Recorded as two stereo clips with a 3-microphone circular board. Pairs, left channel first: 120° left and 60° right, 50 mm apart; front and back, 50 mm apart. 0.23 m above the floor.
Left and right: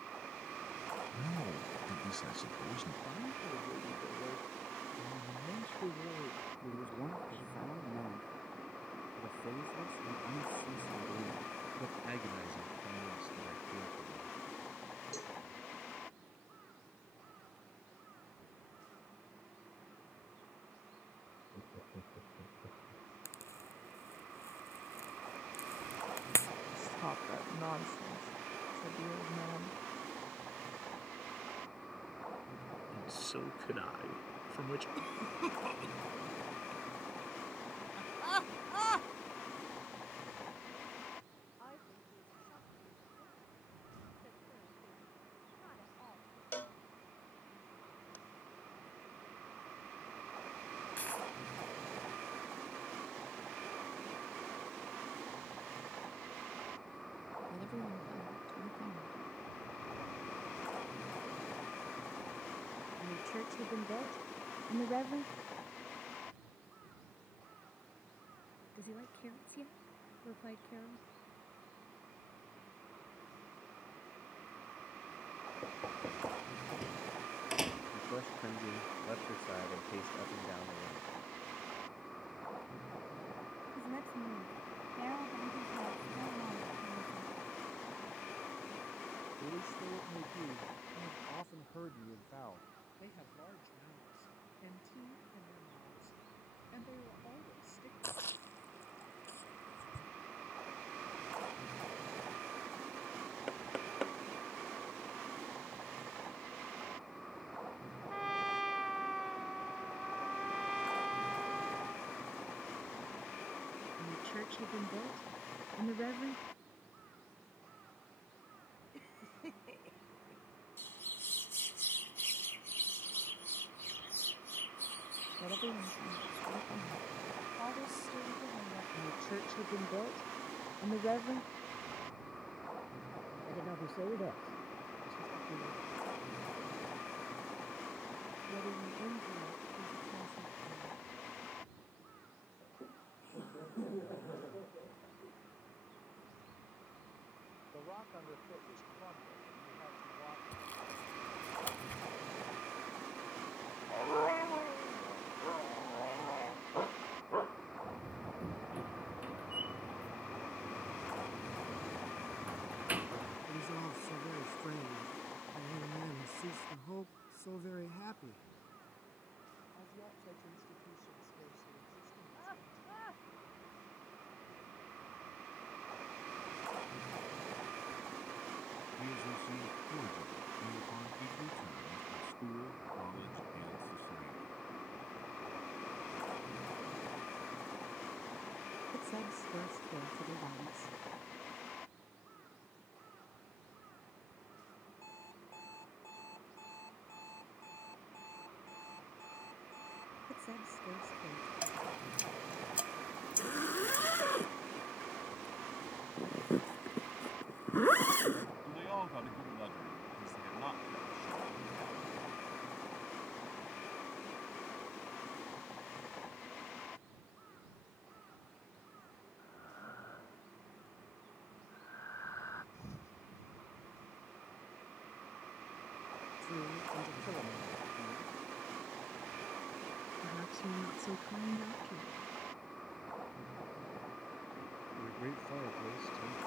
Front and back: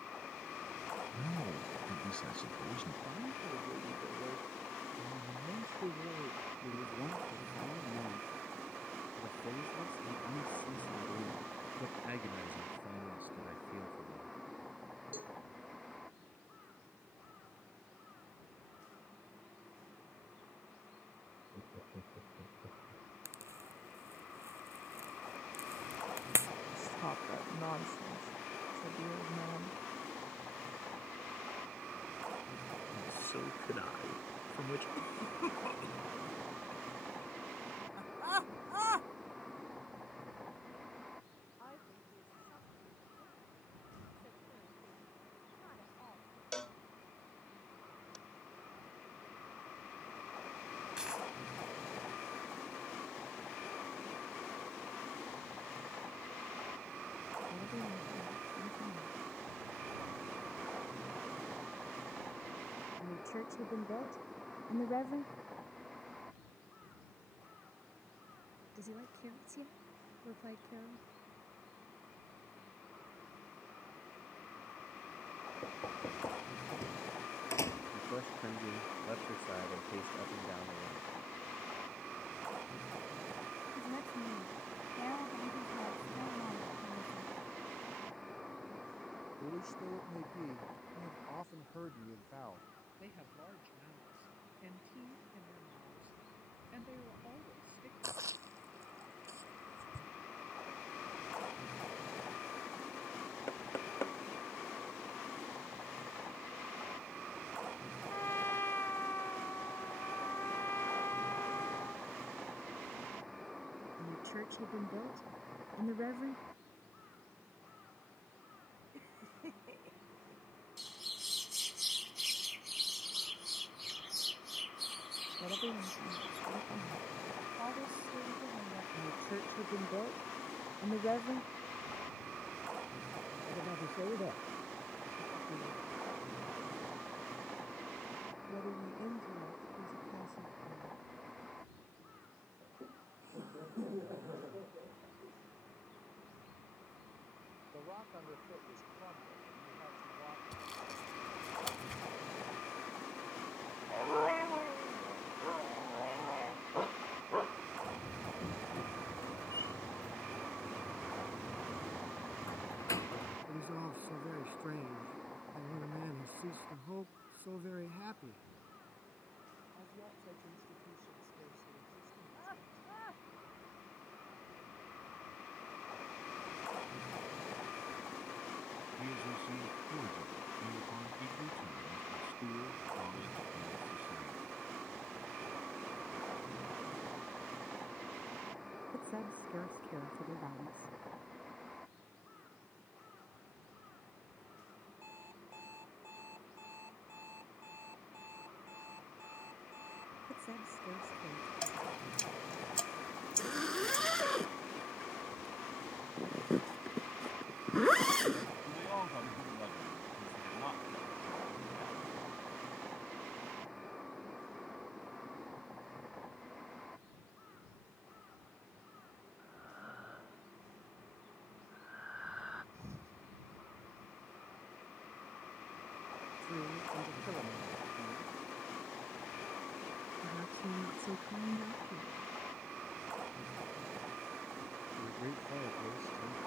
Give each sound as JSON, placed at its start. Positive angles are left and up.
{"t": 1.1, "sound": "a man speaking", "azimuth_deg": 50}
{"t": 3.0, "sound": "a man speaking", "azimuth_deg": 175}
{"t": 6.7, "sound": "a man speaking", "azimuth_deg": 65}
{"t": 11.8, "sound": "a man speaking", "azimuth_deg": -125}
{"t": 15.1, "sound": "a cowbell", "azimuth_deg": 125}
{"t": 21.5, "sound": "laughter", "azimuth_deg": 115}
{"t": 23.2, "sound": "a pop", "azimuth_deg": 150}
{"t": 26.8, "sound": "a woman speaking", "azimuth_deg": 20}
{"t": 32.9, "sound": "a man speaking", "azimuth_deg": 35}
{"t": 35.0, "sound": "a cough", "azimuth_deg": 25}
{"t": 38.0, "sound": "a scream", "azimuth_deg": -165}
{"t": 41.6, "sound": "a woman speaking", "azimuth_deg": 55}
{"t": 46.5, "sound": "a cowbell", "azimuth_deg": 75}
{"t": 51.0, "sound": "a dropped coin", "azimuth_deg": 115}
{"t": 57.5, "sound": "a woman speaking", "azimuth_deg": -155}
{"t": 63.0, "sound": "a woman speaking", "azimuth_deg": 25}
{"t": 68.8, "sound": "a woman speaking", "azimuth_deg": 175}
{"t": 75.6, "sound": "knocking", "azimuth_deg": 25}
{"t": 77.9, "sound": "a man speaking", "azimuth_deg": 55}
{"t": 83.8, "sound": "a woman speaking", "azimuth_deg": -25}
{"t": 89.4, "sound": "a man speaking", "azimuth_deg": 85}
{"t": 93.0, "sound": "a woman speaking", "azimuth_deg": 120}
{"t": 98.0, "sound": "a splash", "azimuth_deg": 160}
{"t": 103.5, "sound": "knocking", "azimuth_deg": 30}
{"t": 108.1, "sound": "a trumpet", "azimuth_deg": 25}
{"t": 114.0, "sound": "a woman speaking", "azimuth_deg": -170}
{"t": 118.9, "sound": "a cough", "azimuth_deg": -145}
{"t": 120.8, "sound": "a bird", "azimuth_deg": 95}
{"t": 125.4, "sound": "a woman speaking", "azimuth_deg": 75}
{"t": 127.6, "sound": "a woman speaking", "azimuth_deg": -135}
{"t": 128.9, "sound": "a woman speaking", "azimuth_deg": 50}
{"t": 133.5, "sound": "a woman speaking", "azimuth_deg": -155}
{"t": 138.5, "sound": "a woman speaking", "azimuth_deg": -20}
{"t": 142.6, "sound": "laughter", "azimuth_deg": 160}
{"t": 147.7, "sound": "a man speaking", "azimuth_deg": -165}
{"t": 150.5, "sound": "sawing", "azimuth_deg": 80}
{"t": 153.9, "sound": "a dog barking", "azimuth_deg": 80}
{"t": 157.8, "sound": "a door slam", "azimuth_deg": 0}
{"t": 163.5, "sound": "a man speaking", "azimuth_deg": 135}
{"t": 169.8, "sound": "a woman speaking", "azimuth_deg": 145}
{"t": 172.1, "sound": "a scream", "azimuth_deg": 55}
{"t": 179.0, "sound": "a man speaking", "azimuth_deg": 135}
{"t": 188.9, "sound": "a woman speaking", "azimuth_deg": 120}
{"t": 195.0, "sound": "an alarm clock", "azimuth_deg": 140}
{"t": 200.3, "sound": "a woman speaking", "azimuth_deg": -35}
{"t": 201.6, "sound": "dripping", "azimuth_deg": -45}
{"t": 203.4, "sound": "a zipper", "azimuth_deg": 80}
{"t": 208.7, "sound": "a man speaking", "azimuth_deg": 15}
{"t": 219.4, "sound": "breathing", "azimuth_deg": 105}
{"t": 222.7, "sound": "a thud", "azimuth_deg": 150}
{"t": 226.4, "sound": "a man speaking", "azimuth_deg": 110}
{"t": 230.2, "sound": "a woman speaking", "azimuth_deg": -135}
{"t": 235.0, "sound": "a man speaking", "azimuth_deg": -165}